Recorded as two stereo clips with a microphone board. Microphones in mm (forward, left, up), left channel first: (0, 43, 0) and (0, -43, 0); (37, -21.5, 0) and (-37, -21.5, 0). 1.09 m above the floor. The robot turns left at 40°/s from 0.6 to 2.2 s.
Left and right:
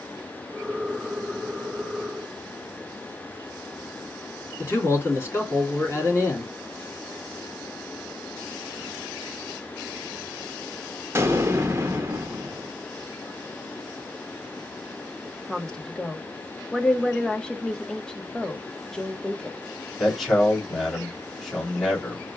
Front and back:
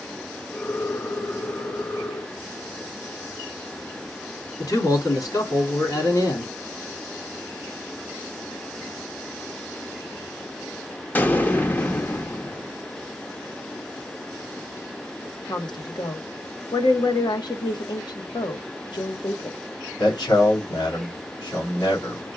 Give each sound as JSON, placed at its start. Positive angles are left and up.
{"t": 4.6, "sound": "a man speaking", "azimuth_deg": 30, "distance_m": 3.0}
{"t": 11.2, "sound": "an explosion", "azimuth_deg": -50, "distance_m": 0.8}
{"t": 15.5, "sound": "a woman speaking", "azimuth_deg": 10, "distance_m": 0.9}
{"t": 20.0, "sound": "a man speaking", "azimuth_deg": 0, "distance_m": 2.5}